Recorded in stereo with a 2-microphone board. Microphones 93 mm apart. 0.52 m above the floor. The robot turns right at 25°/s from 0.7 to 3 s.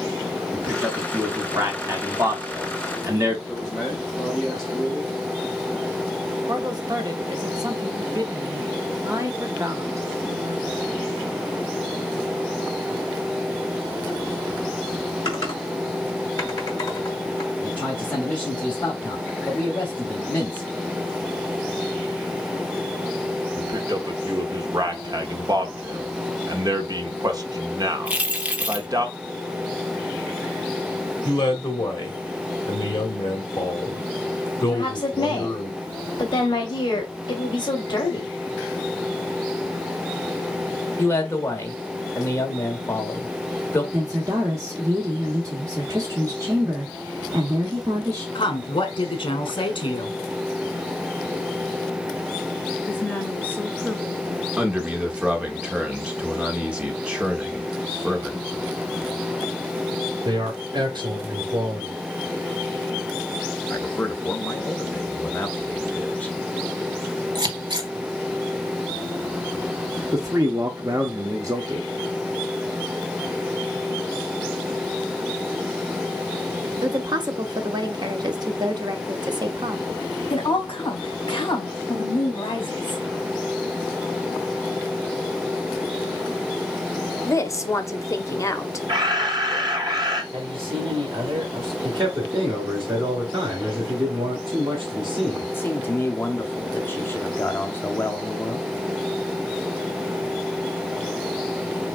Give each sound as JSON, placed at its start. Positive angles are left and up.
{"t": 0.5, "sound": "a man speaking", "side_deg": -20, "distance_m": 1.4}
{"t": 3.5, "sound": "a man speaking", "side_deg": 0, "distance_m": 1.4}
{"t": 6.5, "sound": "a man speaking", "side_deg": -40, "distance_m": 1.0}
{"t": 9.0, "sound": "a woman speaking", "side_deg": -30, "distance_m": 1.2}
{"t": 15.2, "sound": "typing on a keyboard", "side_deg": 40, "distance_m": 2.5}
{"t": 17.6, "sound": "a man speaking", "side_deg": 15, "distance_m": 1.7}
{"t": 23.6, "sound": "a man speaking", "side_deg": -40, "distance_m": 1.0}
{"t": 28.1, "sound": "keys jangling", "side_deg": -15, "distance_m": 0.7}
{"t": 31.2, "sound": "a man speaking", "side_deg": 40, "distance_m": 1.9}
{"t": 34.7, "sound": "a woman speaking", "side_deg": 50, "distance_m": 1.4}
{"t": 41.0, "sound": "a man speaking", "side_deg": 25, "distance_m": 1.4}
{"t": 43.9, "sound": "a woman speaking", "side_deg": -35, "distance_m": 1.4}
{"t": 48.4, "sound": "a woman speaking", "side_deg": 60, "distance_m": 1.4}
{"t": 52.9, "sound": "a woman speaking", "side_deg": 10, "distance_m": 1.4}
{"t": 54.6, "sound": "a man speaking", "side_deg": -10, "distance_m": 1.0}
{"t": 60.2, "sound": "a man speaking", "side_deg": -50, "distance_m": 1.8}
{"t": 63.7, "sound": "a man speaking", "side_deg": 15, "distance_m": 1.1}
{"t": 67.3, "sound": "scissors", "side_deg": -50, "distance_m": 0.9}
{"t": 70.1, "sound": "a man speaking", "side_deg": -35, "distance_m": 0.8}
{"t": 76.8, "sound": "a woman speaking", "side_deg": -45, "distance_m": 0.8}
{"t": 80.3, "sound": "a woman speaking", "side_deg": 55, "distance_m": 3.0}
{"t": 87.2, "sound": "a woman speaking", "side_deg": 30, "distance_m": 0.7}
{"t": 88.9, "sound": "a camera shutter", "side_deg": -50, "distance_m": 1.1}
{"t": 90.3, "sound": "a man speaking", "side_deg": -65, "distance_m": 1.8}
{"t": 91.8, "sound": "a man speaking", "side_deg": -55, "distance_m": 2.0}
{"t": 95.5, "sound": "a man speaking", "side_deg": 25, "distance_m": 0.7}